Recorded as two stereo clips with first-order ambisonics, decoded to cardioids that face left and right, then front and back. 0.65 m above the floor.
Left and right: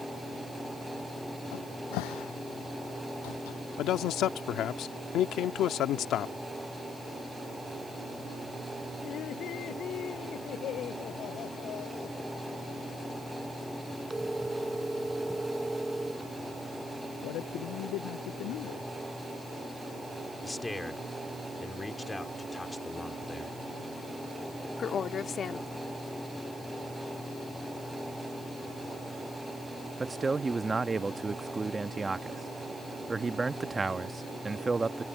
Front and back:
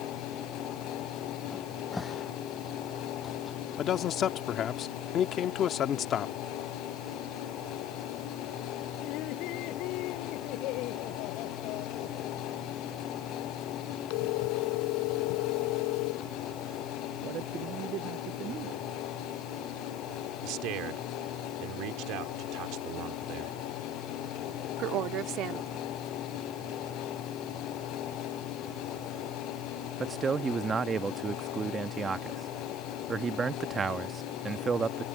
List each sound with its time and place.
1.5 s a cupboard door: 85° left
3.8 s a man speaking: 50° left
9.0 s laughter: 35° left
14.1 s a phone ringing: 10° right
17.2 s a man speaking: 130° left
20.4 s a man speaking: 175° left
24.8 s a woman speaking: 150° left
30.0 s a man speaking: 145° right